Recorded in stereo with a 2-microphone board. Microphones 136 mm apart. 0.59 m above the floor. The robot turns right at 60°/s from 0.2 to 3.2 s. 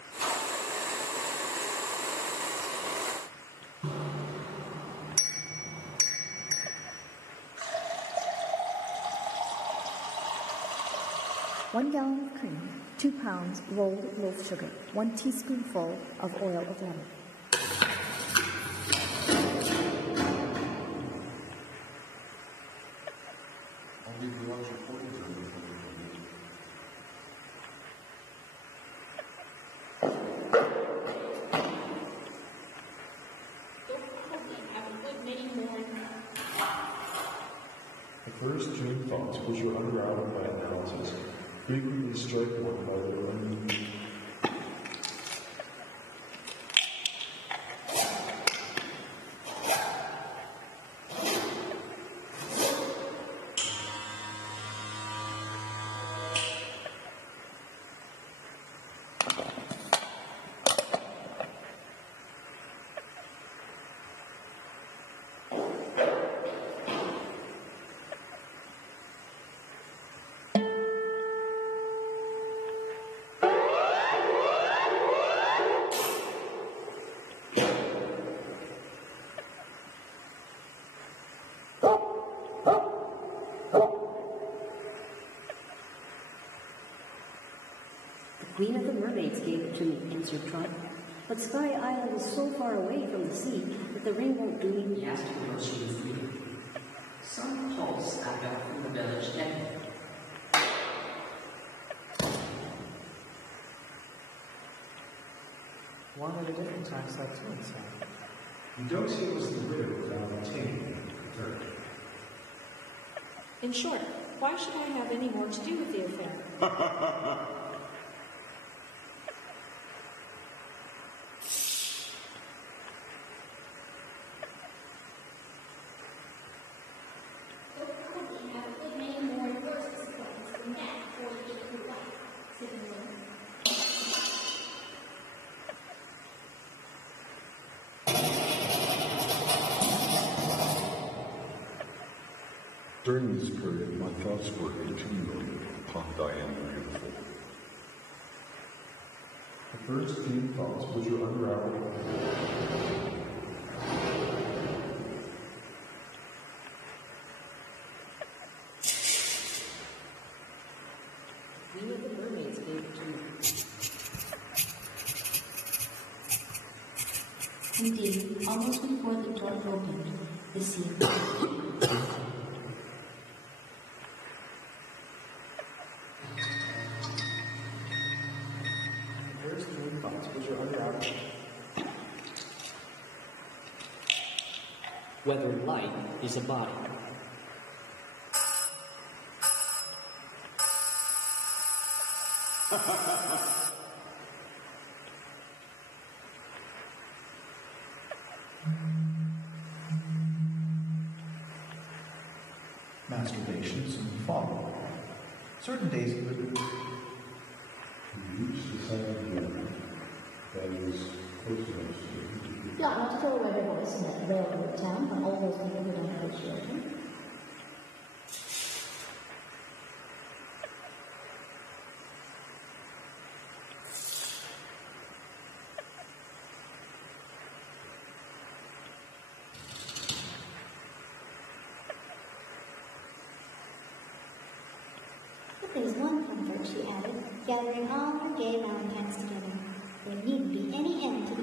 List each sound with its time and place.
0.2 s a splash: 70° right (ahead or behind), 4.5 m; by 0.4 s 80° right, 4.5 m
3.8 s a bicycle bell: 40° right (ahead or behind), 3.5 m
7.6 s a running tap: 35° right (ahead or behind), 2 m
11.7 s a woman speaking: 20° right (ahead or behind), 0.6 m
17.5 s chewing: 35° left (ahead or behind), 2 m
18.9 s a rattle: 30° left (ahead or behind), 5.5 m
24.1 s a man speaking: 25° right (ahead or behind), 3 m
30.0 s a zipper: 25° left (ahead or behind), 1.7 m
33.9 s a woman speaking: 60° left (ahead or behind), 2.5 m
36.0 s keys jangling: 85° left, 5.5 m
38.3 s a man speaking: 70° left (ahead or behind), 2.5 m
43.7 s a rattle: 15° left (ahead or behind), 1.1 m
47.9 s a zipper: 70° left (ahead or behind), 3 m
53.6 s a buzzer: 45° left (ahead or behind), 7 m
59.2 s crushing: 30° left (ahead or behind), 0.5 m
65.5 s a zipper: 75° left (ahead or behind), 4.5 m
70.5 s a guitar: 75° right (ahead or behind), 0.8 m
73.4 s a siren: 10° right (ahead or behind), 3 m; by 75.8 s 15° left (ahead or behind), 1.9 m
75.9 s a dropped coin: 40° left (ahead or behind), 5.5 m
77.5 s a pop: 60° left (ahead or behind), 6 m
81.8 s a dog barking: 35° right (ahead or behind), 0.7 m
88.4 s a woman speaking: 15° right (ahead or behind), 1.5 m
94.9 s a man speaking: 35° left (ahead or behind), 6.5 m
100.5 s a clap: 20° left (ahead or behind), 3.5 m
102.2 s an explosion: 35° left (ahead or behind), 2 m
106.2 s a man speaking: 25° right (ahead or behind), 1.6 m
108.8 s a man speaking: 35° left (ahead or behind), 8 m
113.6 s a woman speaking: 55° left (ahead or behind), 1.4 m
116.6 s laughter: 45° left (ahead or behind), 0.9 m
121.4 s a dropped coin: 90° left, 4.5 m
127.8 s a woman speaking: 50° left (ahead or behind), 7.5 m
133.7 s breaking glass: 40° left (ahead or behind), 3.5 m
138.1 s writing: 25° right (ahead or behind), 3.5 m
139.8 s a clunk: 35° left (ahead or behind), 5 m
143.1 s a man speaking: 10° right (ahead or behind), 2 m
149.7 s a man speaking: 30° left (ahead or behind), 3 m
151.9 s a sliding door: 30° left (ahead or behind), 5.5 m
158.8 s an explosion: 80° left, 2 m
161.5 s a woman speaking: 40° left (ahead or behind), 2.5 m
163.4 s writing: 55° right (ahead or behind), 0.6 m
167.8 s a woman speaking: 55° right (ahead or behind), 1.5 m
171.0 s a cough: 25° left (ahead or behind), 1.3 m
176.2 s a microwave: centre (ahead or behind), 2 m
179.3 s a man speaking: 35° right (ahead or behind), 2.5 m
181.0 s a rattle: 65° right (ahead or behind), 1.9 m
185.2 s a man speaking: 55° left (ahead or behind), 1.6 m
188.3 s a doorbell: 20° left (ahead or behind), 1.0 m
192.7 s laughter: 50° left (ahead or behind), 1.0 m
198.6 s a phone buzzing: 30° left (ahead or behind), 4.5 m
203.1 s a man speaking: 5° right (ahead or behind), 3.5 m
206.6 s dishes clattering: 55° left (ahead or behind), 3 m
208.1 s a man speaking: 15° left (ahead or behind), 3 m
212.8 s a woman speaking: 35° left (ahead or behind), 1.8 m
218.3 s an explosion: 55° left (ahead or behind), 2.5 m
223.8 s a dropped coin: 20° left (ahead or behind), 3.5 m
229.5 s scissors: 45° left (ahead or behind), 3 m
235.6 s a woman speaking: 40° right (ahead or behind), 1.4 m